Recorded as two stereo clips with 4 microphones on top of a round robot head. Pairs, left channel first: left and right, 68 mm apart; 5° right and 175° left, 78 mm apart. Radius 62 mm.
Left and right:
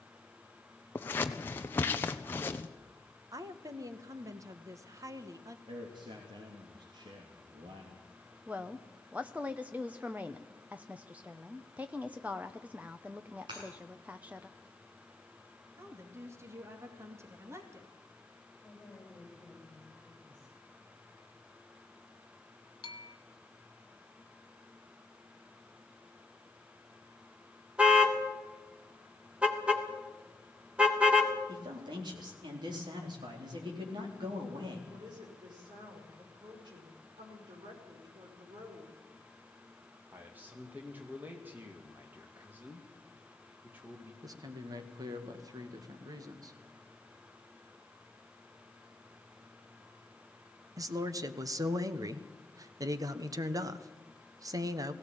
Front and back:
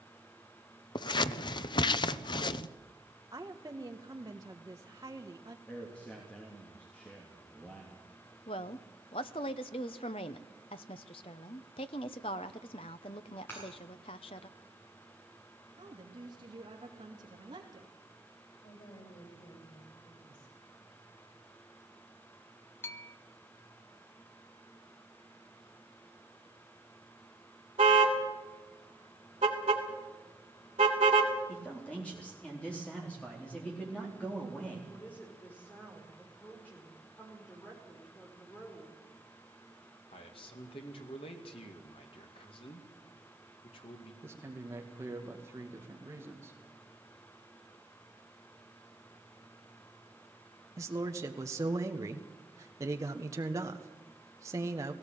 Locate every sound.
0.9 s scissors: 25° left, 0.8 m
3.3 s a woman speaking: 120° right, 1.3 m
5.7 s a man speaking: 80° right, 3 m
8.5 s a woman speaking: 10° right, 0.8 m
13.5 s breaking glass: 70° right, 8 m
15.8 s a woman speaking: 135° right, 2.5 m
18.6 s a woman speaking: 15° left, 8 m
22.8 s a bell: 50° left, 0.7 m
27.8 s a car horn: 160° right, 2.5 m
31.5 s a man speaking: 80° right, 4 m
34.9 s a woman speaking: 75° right, 5.5 m
40.1 s a man speaking: 15° right, 2.5 m
44.2 s a man speaking: 115° right, 2 m
50.8 s a man speaking: 120° right, 1.3 m